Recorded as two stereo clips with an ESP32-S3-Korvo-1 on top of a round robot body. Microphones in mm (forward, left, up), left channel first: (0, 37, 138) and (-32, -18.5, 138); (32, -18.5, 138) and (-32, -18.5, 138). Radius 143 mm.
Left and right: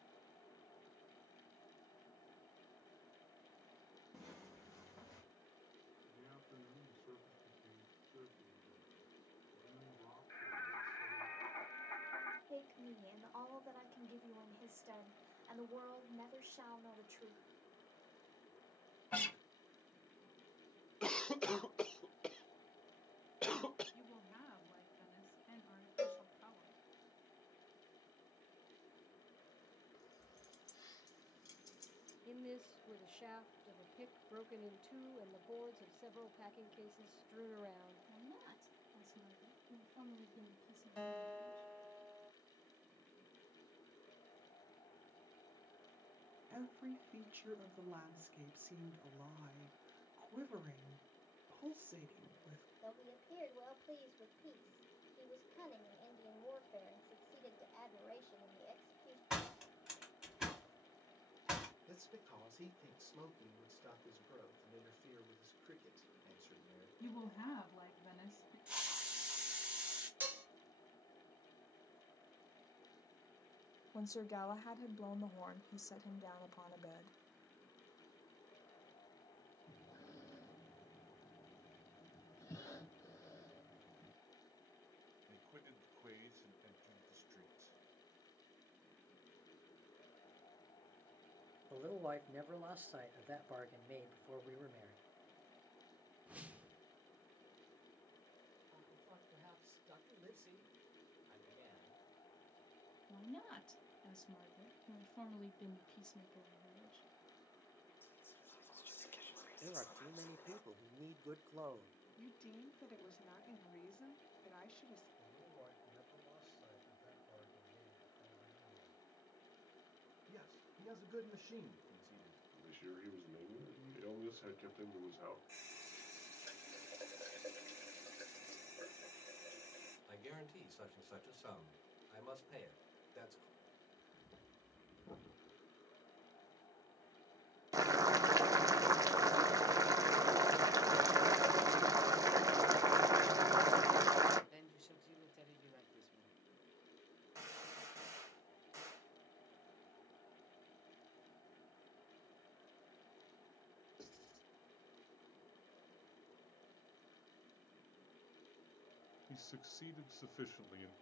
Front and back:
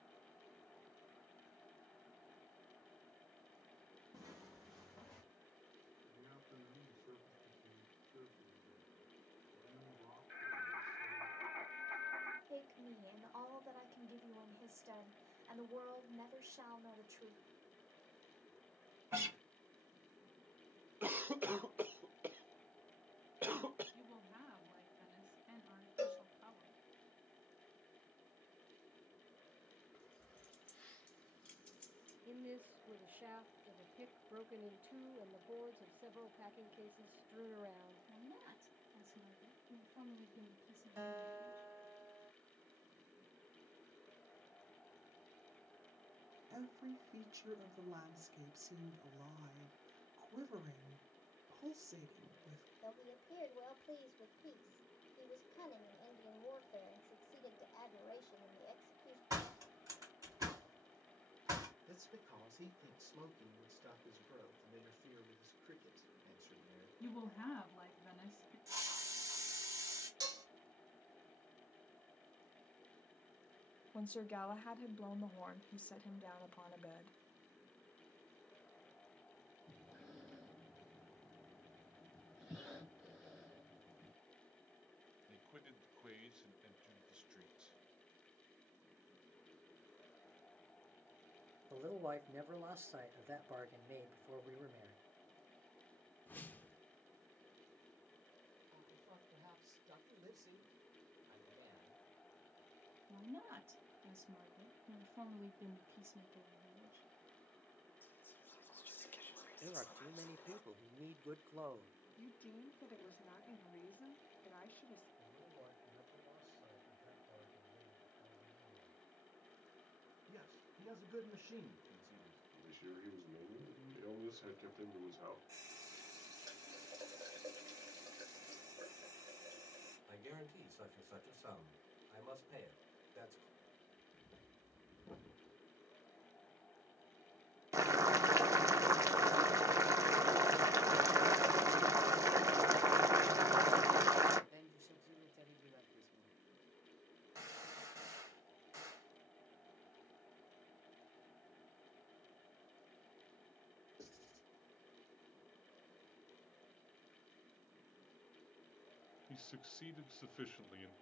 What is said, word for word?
In the afternoon, the surface became cheerful again. The wind rocked the Take me and all that I can give you in his stead, and the world never shall know the truth. You will have, like Venice, an artificial power. In this were the shaft of a pick broken in two and the boards of several packing cases strewn around. Why not? Asked Margaret, who had formerly been kissing her. Every feature of the landscape seemed alive, quivering, pulsating with... Though he appeared well pleased with peace, he was cunning in Indian warfare and succeeded to admiration in the execution. That's because he thinks smoking would stop his growth and interfere with his cricket, answered Mary. You will have, like Venice. When Sir Galahad had blown the horn, he set him down upon a bed. They quitted the quays and entered the streets. The little wife never lost sight of that bargain made before we were married. Uh, I thought perhaps Doctor Livesey, I'm Van. Why not? Asked Margaret, who had formerly been the peacemaker of the village. There are too many people who need good clothes. You deemed that it was not in reason that I should escape? The little wife never lost sight of that bargain made before we were married. Yes, he has a good machine, conceded. Are we sure he was noble and the illness had kept him to his house? I guarantee such and such a sum. I must pay it. That's Then you shall deal with Teddy like this one. He succeeded sufficiently in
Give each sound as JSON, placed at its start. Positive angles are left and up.
{"t": 4.1, "sound": "footsteps", "azimuth_deg": 155, "distance_m": 1.0}
{"t": 6.1, "sound": "a man speaking", "azimuth_deg": 170, "distance_m": 1.9}
{"t": 10.3, "sound": "singing", "azimuth_deg": 110, "distance_m": 1.5}
{"t": 12.5, "sound": "a woman speaking", "azimuth_deg": -160, "distance_m": 1.4}
{"t": 19.1, "sound": "a guitar", "azimuth_deg": 125, "distance_m": 0.6}
{"t": 21.0, "sound": "a cough", "azimuth_deg": 135, "distance_m": 0.6}
{"t": 23.9, "sound": "a woman speaking", "azimuth_deg": 115, "distance_m": 1.4}
{"t": 26.0, "sound": "a cowbell", "azimuth_deg": 130, "distance_m": 1.4}
{"t": 29.9, "sound": "keys jangling", "azimuth_deg": 75, "distance_m": 1.3}
{"t": 32.2, "sound": "a woman speaking", "azimuth_deg": 180, "distance_m": 0.6}
{"t": 38.1, "sound": "a woman speaking", "azimuth_deg": -150, "distance_m": 1.4}
{"t": 41.0, "sound": "a guitar", "azimuth_deg": 135, "distance_m": 1.8}
{"t": 46.5, "sound": "a woman speaking", "azimuth_deg": -175, "distance_m": 1.1}
{"t": 52.8, "sound": "a woman speaking", "azimuth_deg": -20, "distance_m": 0.8}
{"t": 59.3, "sound": "a door slam", "azimuth_deg": 165, "distance_m": 2.5}
{"t": 61.9, "sound": "a man speaking", "azimuth_deg": -175, "distance_m": 1.8}
{"t": 67.0, "sound": "a woman speaking", "azimuth_deg": 65, "distance_m": 1.4}
{"t": 68.7, "sound": "a hiss", "azimuth_deg": 170, "distance_m": 1.4}
{"t": 70.2, "sound": "dishes clattering", "azimuth_deg": 180, "distance_m": 0.6}
{"t": 73.9, "sound": "a woman speaking", "azimuth_deg": 65, "distance_m": 0.6}
{"t": 79.7, "sound": "breathing", "azimuth_deg": 100, "distance_m": 1.1}
{"t": 85.3, "sound": "a man speaking", "azimuth_deg": -105, "distance_m": 0.9}
{"t": 91.7, "sound": "a man speaking", "azimuth_deg": -165, "distance_m": 0.9}
{"t": 96.3, "sound": "a whoosh", "azimuth_deg": -55, "distance_m": 0.5}
{"t": 98.7, "sound": "a man speaking", "azimuth_deg": -170, "distance_m": 1.6}
{"t": 103.1, "sound": "a woman speaking", "azimuth_deg": 135, "distance_m": 1.3}
{"t": 108.0, "sound": "whispering", "azimuth_deg": 35, "distance_m": 0.7}
{"t": 109.6, "sound": "a man speaking", "azimuth_deg": -135, "distance_m": 0.6}
{"t": 112.2, "sound": "a woman speaking", "azimuth_deg": 5, "distance_m": 0.9}
{"t": 115.2, "sound": "a man speaking", "azimuth_deg": 160, "distance_m": 2.5}
{"t": 120.3, "sound": "a man speaking", "azimuth_deg": -150, "distance_m": 1.4}
{"t": 122.5, "sound": "a man speaking", "azimuth_deg": 180, "distance_m": 1.4}
{"t": 125.5, "sound": "a running tap", "azimuth_deg": -165, "distance_m": 1.7}
{"t": 130.1, "sound": "a man speaking", "azimuth_deg": 150, "distance_m": 2.0}
{"t": 133.6, "sound": "breathing", "azimuth_deg": 75, "distance_m": 1.2}
{"t": 137.7, "sound": "boiling", "azimuth_deg": -145, "distance_m": 0.6}
{"t": 144.5, "sound": "a man speaking", "azimuth_deg": 160, "distance_m": 1.1}
{"t": 147.3, "sound": "a gunshot", "azimuth_deg": -155, "distance_m": 1.4}
{"t": 154.0, "sound": "writing", "azimuth_deg": 165, "distance_m": 2.0}
{"t": 159.3, "sound": "a man speaking", "azimuth_deg": 75, "distance_m": 0.5}